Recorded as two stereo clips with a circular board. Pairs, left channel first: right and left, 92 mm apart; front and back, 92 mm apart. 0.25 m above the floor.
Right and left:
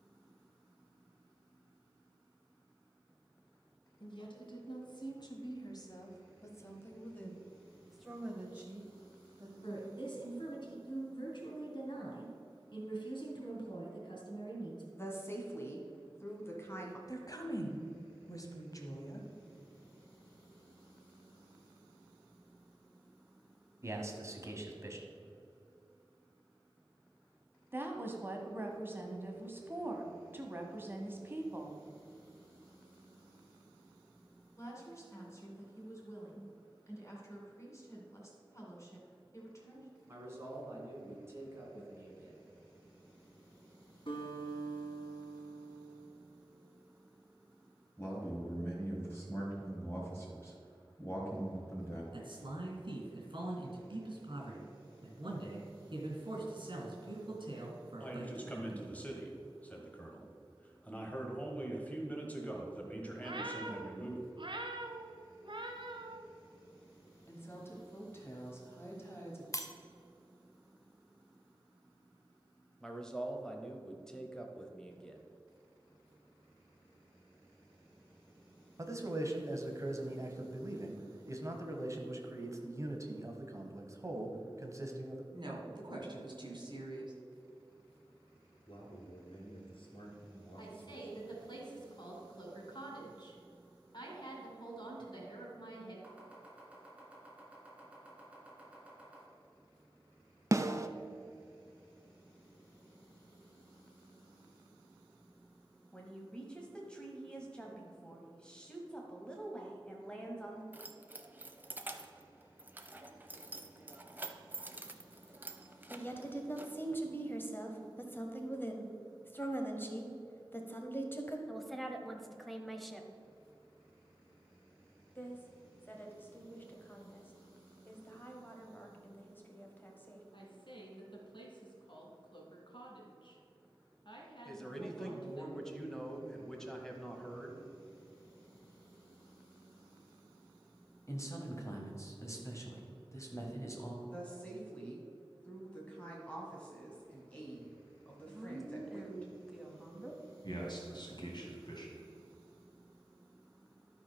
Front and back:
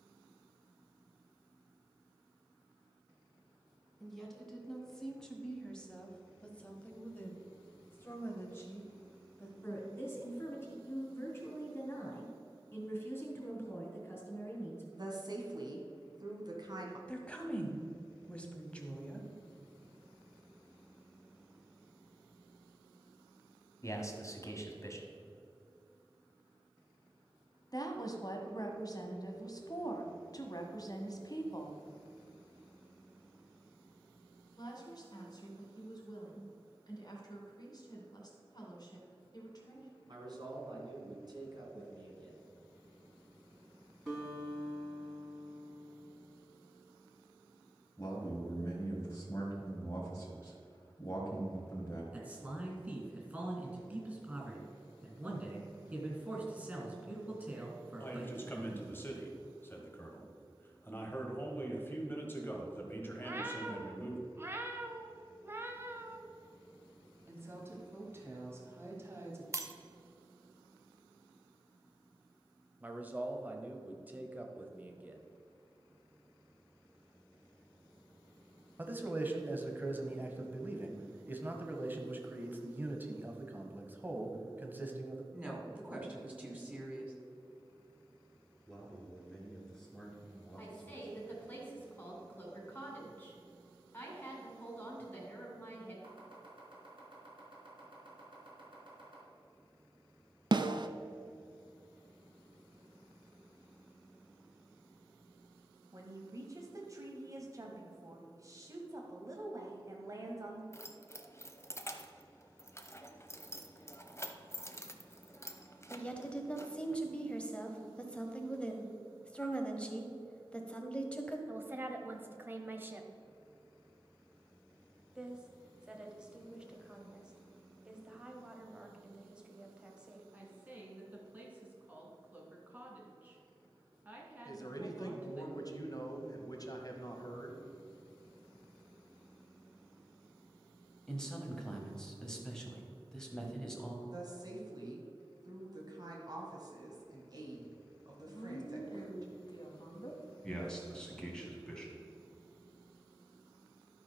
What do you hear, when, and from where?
4.0 s a woman speaking: 85° right, 2 m; by 9.5 s 55° left, 1.4 m
9.6 s a woman speaking: 65° right, 3 m
14.9 s a woman speaking: 150° right, 1.8 m
17.1 s a woman speaking: 70° right, 1.3 m
23.8 s a man speaking: 40° left, 1.4 m
27.7 s a woman speaking: 30° left, 1.4 m
34.6 s a woman speaking: 35° right, 2.5 m
40.1 s a man speaking: 150° left, 2.5 m
44.1 s a guitar: 85° right, 3 m
48.0 s a man speaking: 40° right, 1.8 m
52.1 s a man speaking: 110° left, 3 m
58.0 s a man speaking: 35° right, 1.4 m
63.2 s a cat meowing: 115° left, 0.9 m
67.3 s a woman speaking: 135° right, 1.7 m
69.5 s breaking glass: 135° right, 0.7 m
72.8 s a man speaking: 155° right, 0.9 m
78.8 s a man speaking: 125° left, 1.2 m
85.3 s a woman speaking: 110° left, 2 m
88.7 s a man speaking: 85° right, 3 m
90.6 s a woman speaking: 65° right, 3 m
96.0 s chopping: 165° left, 3 m
100.5 s a snare drum: 145° left, 0.6 m
105.9 s a woman speaking: 165° right, 1.3 m
110.7 s keys jangling: 35° left, 0.7 m
115.9 s a woman speaking: 60° right, 1.1 m
121.5 s a woman speaking: 175° right, 0.9 m
125.2 s a woman speaking: 115° right, 1.3 m
130.3 s a woman speaking: 110° right, 2 m
134.4 s a man speaking: 10° right, 1.4 m
141.1 s a man speaking: 80° right, 1.4 m
144.1 s a woman speaking: 160° right, 2 m
148.3 s a woman speaking: 5° left, 1.6 m
150.4 s a man speaking: 80° right, 2 m